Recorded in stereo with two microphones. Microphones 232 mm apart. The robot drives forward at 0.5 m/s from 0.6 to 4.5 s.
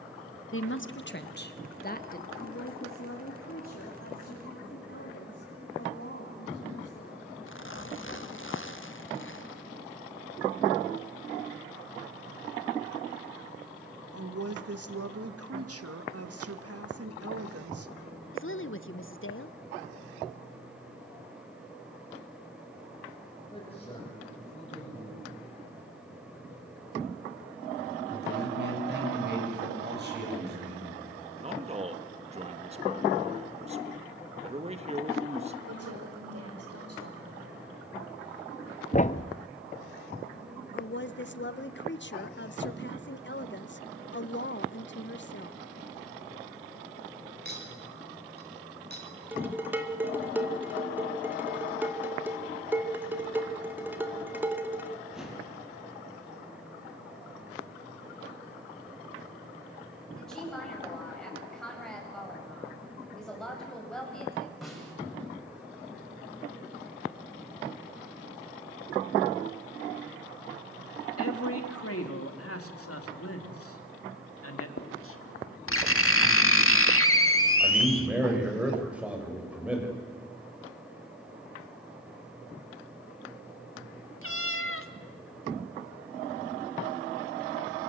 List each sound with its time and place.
0.5 s a woman speaking: 55° left (ahead or behind), 1.3 m; by 2.3 s 35° left (ahead or behind), 1.9 m
2.4 s a woman speaking: 65° left (ahead or behind), 3 m; by 7.2 s 50° left (ahead or behind), 4 m
7.5 s a zipper: 55° left (ahead or behind), 1.6 m
14.1 s a woman speaking: 75° right (ahead or behind), 1.5 m
18.3 s a woman speaking: 55° left (ahead or behind), 0.9 m
23.5 s a man speaking: 20° left (ahead or behind), 9 m
28.1 s a man speaking: 45° right (ahead or behind), 9.5 m
31.4 s a man speaking: 25° right (ahead or behind), 1.7 m
35.6 s a woman speaking: 80° right, 6 m
38.9 s a thud: 30° left (ahead or behind), 0.7 m
40.7 s a woman speaking: 50° left (ahead or behind), 0.9 m
47.5 s a clink: 40° right (ahead or behind), 5 m
49.3 s dishes clattering: 10° right (ahead or behind), 1.9 m
55.0 s a whoosh: centre (ahead or behind), 6.5 m
60.2 s a woman speaking: centre (ahead or behind), 9 m
64.6 s a snare drum: centre (ahead or behind), 8 m
71.2 s a man speaking: 65° left (ahead or behind), 3 m
74.8 s writing: 60° left (ahead or behind), 1.7 m
77.6 s a man speaking: 5° right (ahead or behind), 6.5 m
84.2 s a cat meowing: 60° left (ahead or behind), 1.3 m